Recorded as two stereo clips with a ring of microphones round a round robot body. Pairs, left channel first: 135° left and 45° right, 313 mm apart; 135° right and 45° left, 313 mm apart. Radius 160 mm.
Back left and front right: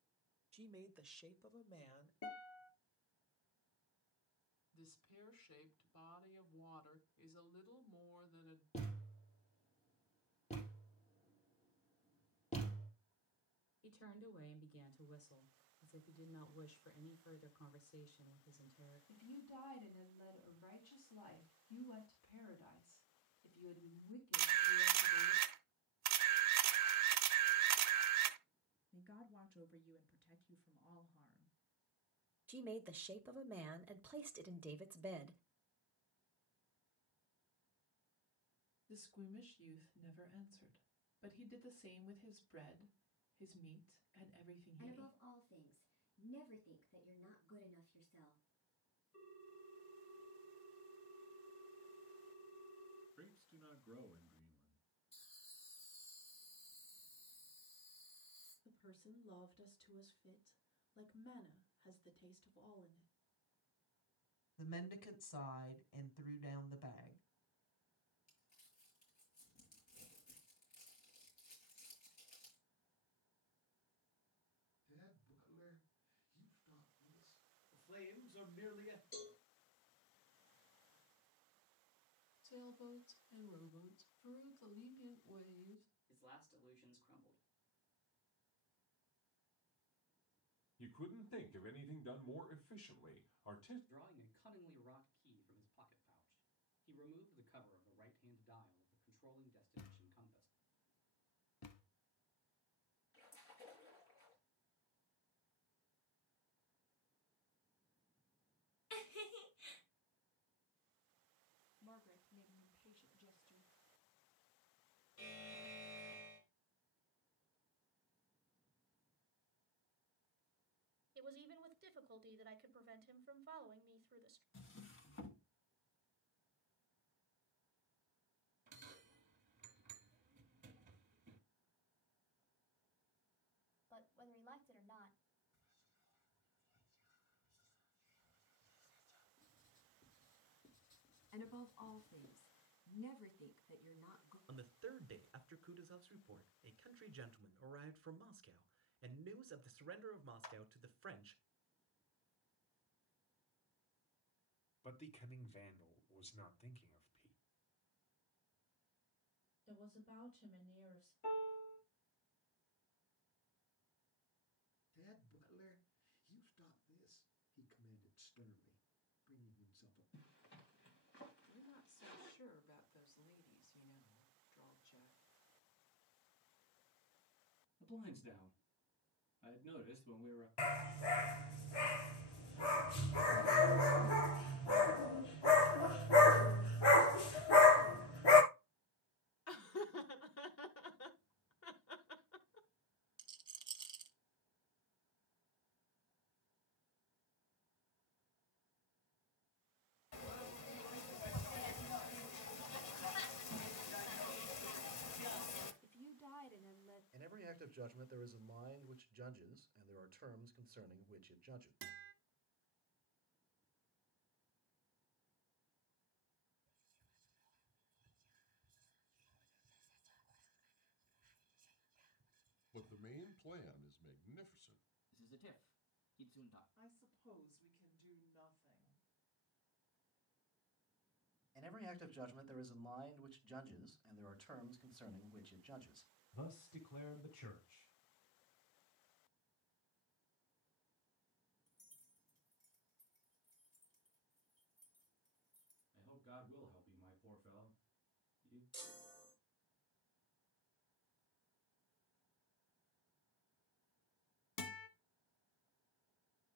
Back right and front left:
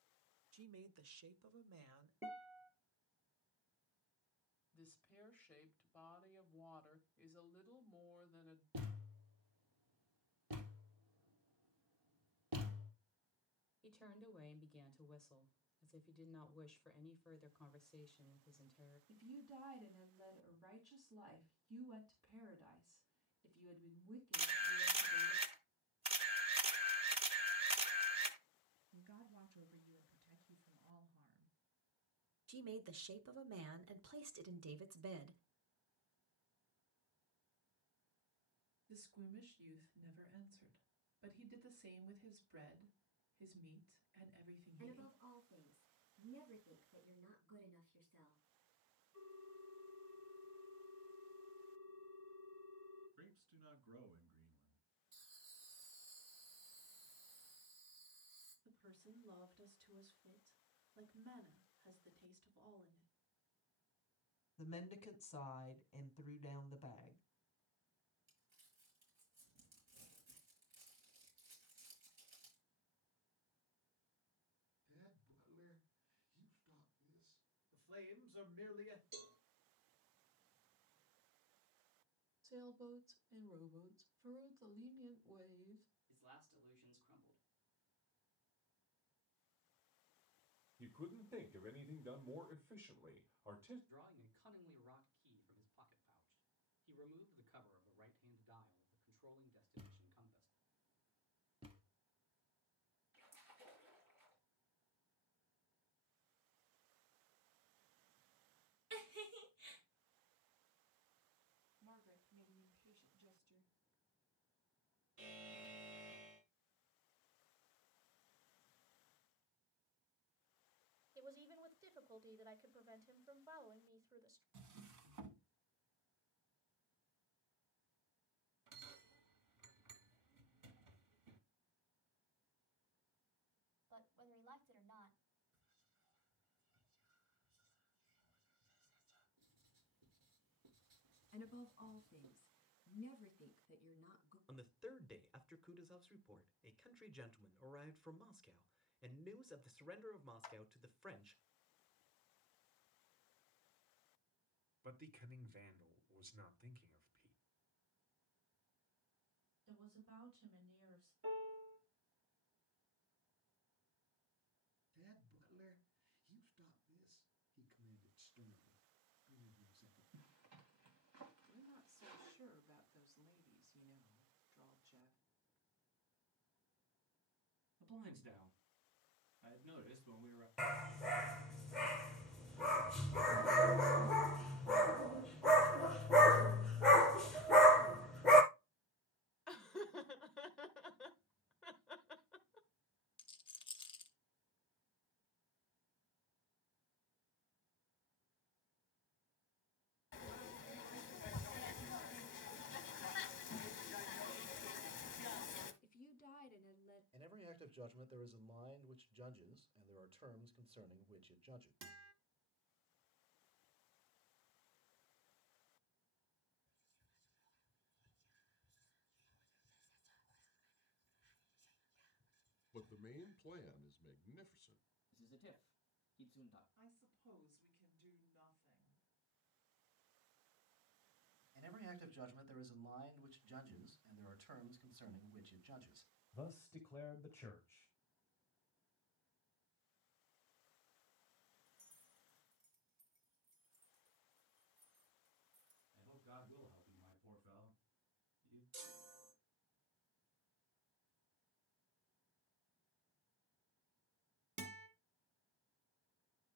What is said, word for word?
She made the shape of a man. This pear-shaped body of water is a little more than a... He turned away and began to whistle, as if he did not wish for any further conversation with his interrogator. If you died and had led a righteous life, you went to paradise. If you had been wicked, you went to paradise. May God watch over you and protect you from all harm. She made the shape of a man and placed it in David's bed. The squeamish youth never answered, but he did the same with his bread, his meat, and everything he ate. And above all things, never think that you're not good enough yourself. Grapes do not grow in Greenland. The person loved as to his fit, like manna has the taste of all in it. The mendicant sighed and threw down the bag. Dad Butler, you've got this. The flames are merely a... Sailboats and rowboats furrowed the lenient waves. His last illusions crumbled. You couldn't think of anything done more efficiently. Artistic. Drawing a cunningly wrought key from his pocket pouch, he removed the cover of the right-hand dial of the controlling destination compass. Margaret made an impatient gesture. It was even with difficulty that I could prevent him from following me through the street. But whether he liked it or not, and above all things, never think that you're not good. On the third day after Kutuzov's report, a country gentleman arrived from Moscow, and news of the surrender of Moscow to the French. But the cunning vandal was not thinking of Pete. There was about him in ears. Dad Butler, you stop this, he commanded sternly, bringing himself up. You're not so sure about those ladies, you know, drawled Jack. The blind's down. I had noticed when we were... In every act of judgment there is a mind which judges, and there are terms concerning which it judges. But the main plan is magnificent. This is a tiff. Hitsunta. I suppose we can do nothing. In every act of judgment there is a mind which judges, and there are terms concerning which it judges. Thus declared the Church. I hope God will help you, my poor fellow. You...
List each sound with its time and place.
0.5 s a woman speaking: 20° left, 1.1 m; by 2.1 s 75° left, 1.4 m
2.2 s a guitar: 130° left, 3 m
4.7 s a woman speaking: 140° left, 2.5 m
8.7 s a thud: 65° left, 4 m
13.8 s a woman speaking: 140° left, 1.9 m
19.1 s a woman speaking: 125° left, 3.5 m
24.3 s a camera shutter: 25° right, 1.2 m
28.9 s a woman speaking: 50° left, 4.5 m
32.5 s a woman speaking: 35° left, 1.1 m
38.9 s a woman speaking: 85° left, 8.5 m
44.8 s a woman speaking: 90° left, 6 m
49.1 s a ringtone: 65° left, 6.5 m
53.2 s a man speaking: 50° left, 3.5 m
55.1 s laughter: 65° left, 3 m
58.6 s a woman speaking: 80° left, 6 m
64.6 s a woman speaking: 155° left, 2.5 m
68.3 s crumpling: 95° left, 6.5 m
74.8 s a man speaking: 90° left, 6 m
77.7 s a man speaking: 70° left, 6 m
79.1 s a cowbell: 85° left, 8 m
82.4 s a woman speaking: 125° left, 2.5 m
86.1 s a man speaking: 75° left, 6.5 m
90.8 s a man speaking: 125° left, 1.9 m
93.9 s a man speaking: 75° left, 5.5 m
99.8 s a thud: 120° left, 1.1 m
103.1 s a splash: 85° left, 6.5 m
108.9 s a giggle: 100° left, 4.5 m
111.8 s a woman speaking: 90° left, 8 m
115.2 s a buzzer: 90° left, 3.5 m
121.2 s a woman speaking: 25° right, 1.5 m
124.5 s a drawer: 80° left, 1.4 m
128.7 s a bell: 20° left, 1.7 m
133.9 s a woman speaking: 50° left, 2.5 m
135.5 s whispering: 95° left, 3.5 m
139.4 s writing: 70° left, 4 m
141.3 s a woman speaking: 160° left, 3 m
144.5 s a man speaking: 40° right, 1.7 m
150.4 s a clap: 160° left, 1.9 m
154.8 s a man speaking: 80° left, 1.6 m
159.7 s a woman speaking: 70° left, 6 m
161.2 s a piano: 100° left, 3 m
164.9 s a man speaking: 105° left, 5.5 m
170.1 s a zipper: 85° left, 3 m
171.5 s a woman speaking: 125° left, 3.5 m
177.8 s a man speaking: 65° left, 6.5 m
180.6 s a dog barking: 135° left, 2 m
189.5 s laughter: 140° left, 1.5 m
193.2 s a rattle: 95° right, 1.2 m
200.1 s frying: 170° left, 1.3 m
205.8 s a woman speaking: 150° right, 1.2 m
207.1 s a man speaking: 10° right, 1.4 m
211.8 s a guitar: 10° left, 1.1 m
216.7 s whispering: 10° left, 1.7 m
222.7 s a man speaking: straight behind, 1.3 m
225.1 s a man speaking: 170° left, 3 m
226.8 s a woman speaking: 90° left, 7 m
231.6 s a man speaking: 45° left, 3 m
236.3 s a man speaking: 145° left, 1.9 m
241.7 s keys jangling: 70° left, 4.5 m
245.9 s a man speaking: 60° left, 7 m
248.7 s a chime: 60° left, 3.5 m
254.6 s a guitar: 115° left, 1.8 m